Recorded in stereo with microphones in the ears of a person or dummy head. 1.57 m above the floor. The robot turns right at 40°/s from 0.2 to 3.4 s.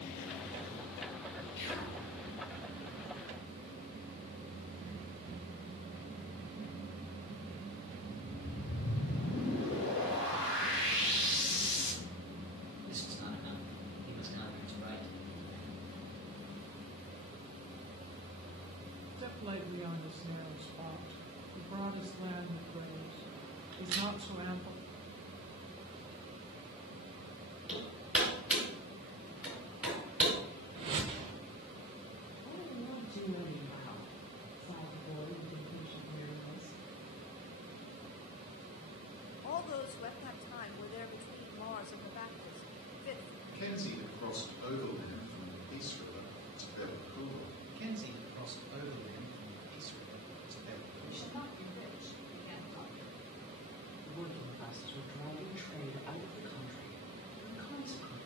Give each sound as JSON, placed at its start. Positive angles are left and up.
{"t": 1.6, "sound": "whispering", "side_deg": 65, "distance_m": 4.5}
{"t": 8.0, "sound": "a whoosh", "side_deg": 65, "distance_m": 5.5}
{"t": 12.9, "sound": "a man speaking", "side_deg": -50, "distance_m": 3.5}
{"t": 19.2, "sound": "a woman speaking", "side_deg": -25, "distance_m": 1.1}
{"t": 23.7, "sound": "a crack", "side_deg": -80, "distance_m": 2.0}
{"t": 27.7, "sound": "hammering", "side_deg": -5, "distance_m": 5.0}
{"t": 30.8, "sound": "a whoosh", "side_deg": -30, "distance_m": 1.5}
{"t": 32.5, "sound": "a woman speaking", "side_deg": 30, "distance_m": 1.2}
{"t": 39.4, "sound": "a woman speaking", "side_deg": 40, "distance_m": 0.5}
{"t": 43.4, "sound": "a man speaking", "side_deg": 80, "distance_m": 3.5}
{"t": 47.6, "sound": "a man speaking", "side_deg": -65, "distance_m": 2.5}
{"t": 51.0, "sound": "a woman speaking", "side_deg": 15, "distance_m": 2.5}
{"t": 54.0, "sound": "a woman speaking", "side_deg": 5, "distance_m": 3.5}